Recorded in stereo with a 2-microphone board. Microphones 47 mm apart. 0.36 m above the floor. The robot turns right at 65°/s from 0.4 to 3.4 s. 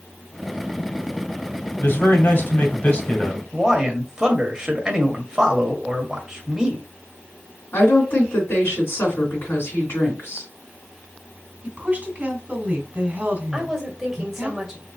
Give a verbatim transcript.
It is very nice to make a biscuit of. Why in thunder should anyone follow or watch me? I don't think that they should suffer because he drinks. He pushed against the leaf that held him. I wasn't thinking so much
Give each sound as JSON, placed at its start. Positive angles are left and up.
{"t": 1.8, "sound": "a man speaking", "azimuth_deg": 65, "distance_m": 1.9}
{"t": 3.5, "sound": "a man speaking", "side_deg": -15, "distance_m": 1.4}
{"t": 7.7, "sound": "a woman speaking", "side_deg": 55, "distance_m": 3.0}
{"t": 11.6, "sound": "a woman speaking", "side_deg": -30, "distance_m": 1.2}
{"t": 13.5, "sound": "a woman speaking", "side_deg": -10, "distance_m": 1.8}